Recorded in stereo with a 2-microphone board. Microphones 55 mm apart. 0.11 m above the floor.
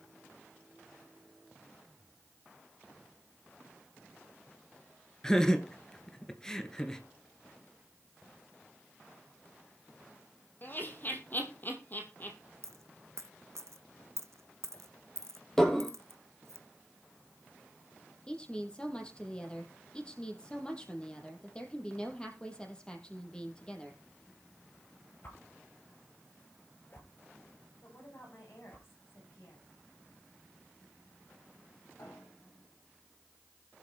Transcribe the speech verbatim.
Each means so much to the other, each needs so much from the other, that there can be no halfway satisfaction in being together. But what about my heirs?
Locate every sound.
5.2 s laughter: 10° left (ahead or behind), 1.5 m
10.6 s laughter: 40° left (ahead or behind), 3 m
12.6 s a dropped coin: 70° right (ahead or behind), 0.7 m
15.6 s dishes clattering: 10° left (ahead or behind), 2 m
18.3 s a woman speaking: 20° left (ahead or behind), 3 m
25.2 s a whoosh: 40° left (ahead or behind), 2.5 m
27.8 s a woman speaking: 55° left (ahead or behind), 8 m
32.0 s a piano: 60° left (ahead or behind), 6.5 m